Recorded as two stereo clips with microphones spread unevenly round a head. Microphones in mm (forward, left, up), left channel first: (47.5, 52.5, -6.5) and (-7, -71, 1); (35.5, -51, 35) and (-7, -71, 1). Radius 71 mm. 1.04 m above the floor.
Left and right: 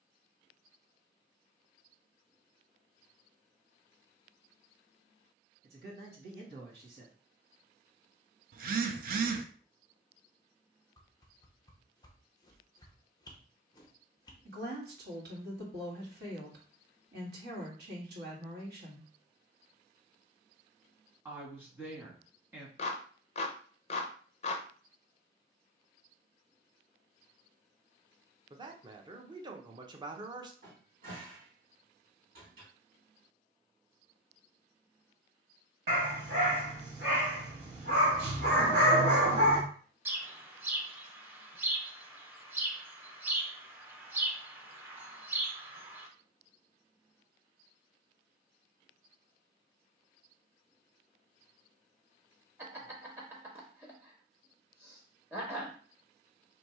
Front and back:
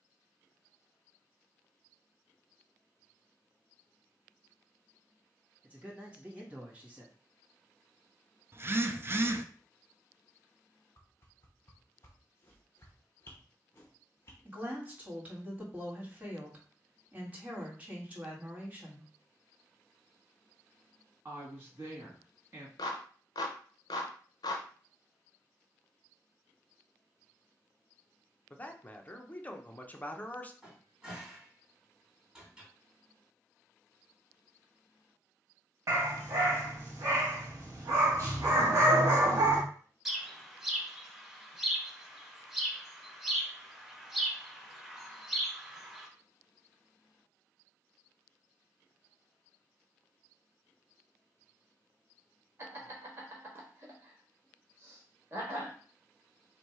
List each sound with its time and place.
5.6 s a man speaking: 120° right, 2 m
8.5 s a phone buzzing: 95° right, 0.6 m
11.0 s a whoosh: 110° left, 0.7 m
14.4 s a woman speaking: 105° right, 1.9 m
21.2 s a woman speaking: 170° left, 1.4 m
22.8 s a clap: 60° left, 0.5 m
28.5 s a man speaking: 55° right, 0.8 m
30.6 s a cupboard door: 90° right, 2.5 m
35.9 s a dog barking: 120° right, 2.0 m
40.0 s a bird: 40° right, 1.0 m
52.6 s laughter: 170° left, 1.1 m